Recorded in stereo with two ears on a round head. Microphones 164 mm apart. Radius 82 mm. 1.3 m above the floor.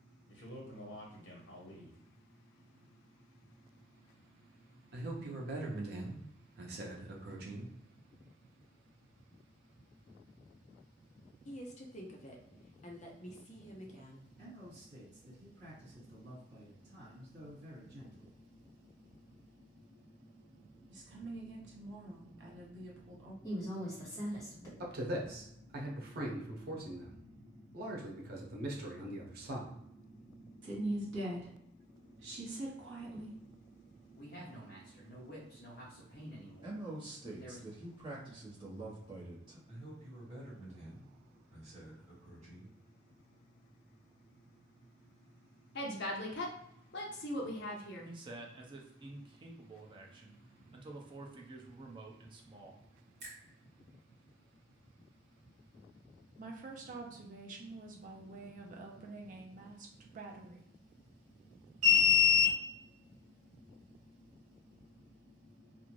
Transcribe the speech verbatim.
If you'll open the lock again, I'll leave. I hope you are better, madame, I said, approaching. He is to think of it, and let me see him again. An oath states that he practices the love bite at times, though very gently. He's coming again tomorrow, added Leopold. He was always the saddest. Up to this, I had refrained from forcing them, largely because of the mystery on the other side. Sydney is dead, she said quietly. We have no master, no whips, no house of pain anymore. M O states that he practices the love bite at times. I hope you are better, madame, I said, approaching. Edge badly cut. Let's see what we have here. He sat as if incapable of action until the four figures were remote and small. My first observation was by way of opening a masked battery.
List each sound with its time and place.
0.3 s a man speaking: 70° left (ahead or behind), 1.2 m
4.9 s a man speaking: 60° right (ahead or behind), 0.8 m
11.4 s a woman speaking: 40° left (ahead or behind), 0.5 m
14.4 s a man speaking: 60° right (ahead or behind), 1.7 m
20.9 s a woman speaking: 65° right (ahead or behind), 1.1 m
23.4 s a woman speaking: 20° left (ahead or behind), 1.4 m
24.8 s a man speaking: 55° right (ahead or behind), 0.8 m
30.6 s a woman speaking: 65° right (ahead or behind), 1.3 m
34.2 s a man speaking: 55° left (ahead or behind), 0.7 m
36.6 s a man speaking: 25° right (ahead or behind), 0.9 m
39.7 s a man speaking: 35° right (ahead or behind), 1.4 m
45.8 s a woman speaking: 65° left (ahead or behind), 0.6 m
48.0 s a man speaking: 25° right (ahead or behind), 0.5 m
53.2 s a finger snap: 60° right (ahead or behind), 1.5 m
56.4 s a woman speaking: 45° right (ahead or behind), 0.6 m
61.8 s an alarm: 45° right (ahead or behind), 1.6 m